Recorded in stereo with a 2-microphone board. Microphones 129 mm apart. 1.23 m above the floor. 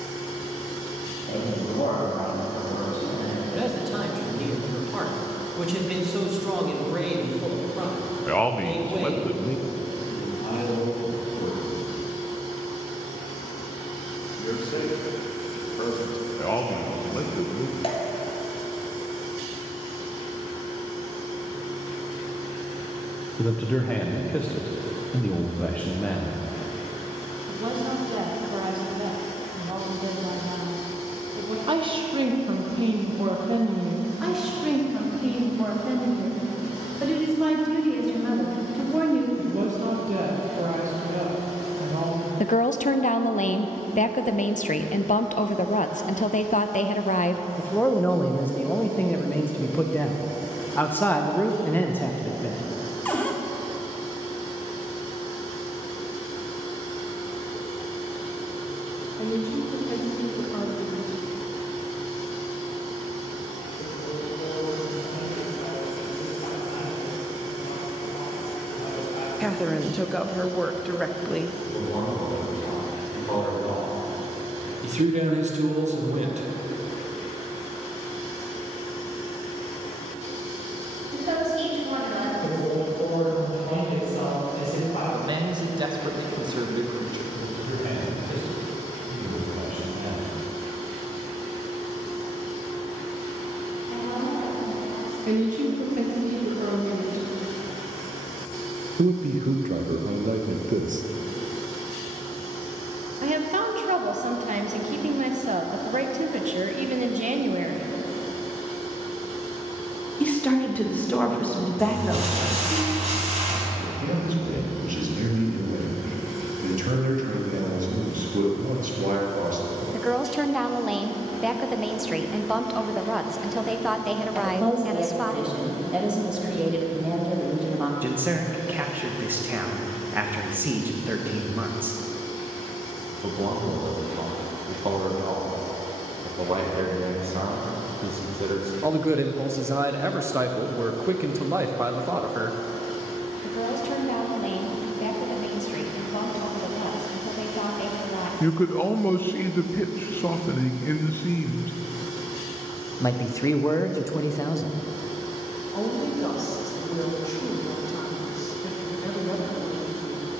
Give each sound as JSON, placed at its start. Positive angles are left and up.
{"t": 1.3, "sound": "a man speaking", "side_deg": 80, "distance_m": 2.5}
{"t": 3.5, "sound": "a man speaking", "side_deg": -5, "distance_m": 1.8}
{"t": 8.3, "sound": "a man speaking", "side_deg": 10, "distance_m": 0.6}
{"t": 10.1, "sound": "a man speaking", "side_deg": 70, "distance_m": 1.4}
{"t": 14.4, "sound": "a man speaking", "side_deg": 40, "distance_m": 1.5}
{"t": 16.4, "sound": "a man speaking", "side_deg": 25, "distance_m": 0.7}
{"t": 17.8, "sound": "dripping", "side_deg": 45, "distance_m": 1.2}
{"t": 23.4, "sound": "a man speaking", "side_deg": 10, "distance_m": 0.7}
{"t": 27.5, "sound": "a woman speaking", "side_deg": -40, "distance_m": 1.4}
{"t": 31.7, "sound": "a woman speaking", "side_deg": -40, "distance_m": 1.1}
{"t": 34.2, "sound": "a woman speaking", "side_deg": -5, "distance_m": 2.5}
{"t": 39.4, "sound": "a woman speaking", "side_deg": -70, "distance_m": 1.2}
{"t": 42.4, "sound": "a woman speaking", "side_deg": 75, "distance_m": 0.5}
{"t": 47.6, "sound": "a man speaking", "side_deg": 15, "distance_m": 0.7}
{"t": 53.0, "sound": "a cupboard door", "side_deg": 15, "distance_m": 0.8}
{"t": 59.2, "sound": "a woman speaking", "side_deg": 20, "distance_m": 1.5}
{"t": 63.8, "sound": "a woman speaking", "side_deg": 80, "distance_m": 4.0}
{"t": 69.4, "sound": "a woman speaking", "side_deg": 5, "distance_m": 0.6}
{"t": 71.6, "sound": "a man speaking", "side_deg": 30, "distance_m": 3.5}
{"t": 74.8, "sound": "a man speaking", "side_deg": -65, "distance_m": 1.2}
{"t": 81.1, "sound": "a woman speaking", "side_deg": -60, "distance_m": 2.5}
{"t": 82.4, "sound": "a woman speaking", "side_deg": 60, "distance_m": 4.0}
{"t": 85.1, "sound": "a man speaking", "side_deg": -35, "distance_m": 1.1}
{"t": 87.3, "sound": "a man speaking", "side_deg": -75, "distance_m": 3.0}
{"t": 93.9, "sound": "a woman speaking", "side_deg": 70, "distance_m": 4.0}
{"t": 95.2, "sound": "a woman speaking", "side_deg": -80, "distance_m": 1.6}
{"t": 99.0, "sound": "a man speaking", "side_deg": -75, "distance_m": 0.7}
{"t": 103.2, "sound": "a woman speaking", "side_deg": -70, "distance_m": 0.8}
{"t": 110.2, "sound": "a woman speaking", "side_deg": 10, "distance_m": 1.1}
{"t": 111.8, "sound": "crumpling", "side_deg": -60, "distance_m": 2.0}
{"t": 113.7, "sound": "a man speaking", "side_deg": -85, "distance_m": 1.5}
{"t": 119.9, "sound": "a woman speaking", "side_deg": 0, "distance_m": 0.7}
{"t": 124.3, "sound": "a woman speaking", "side_deg": -10, "distance_m": 1.5}
{"t": 128.0, "sound": "a man speaking", "side_deg": -15, "distance_m": 1.1}
{"t": 133.1, "sound": "a man speaking", "side_deg": -50, "distance_m": 1.2}
{"t": 138.8, "sound": "a man speaking", "side_deg": -20, "distance_m": 0.7}
{"t": 143.4, "sound": "a woman speaking", "side_deg": 65, "distance_m": 1.2}
{"t": 148.4, "sound": "a man speaking", "side_deg": 15, "distance_m": 0.5}
{"t": 153.0, "sound": "a man speaking", "side_deg": 25, "distance_m": 0.6}
{"t": 155.7, "sound": "a woman speaking", "side_deg": 25, "distance_m": 1.8}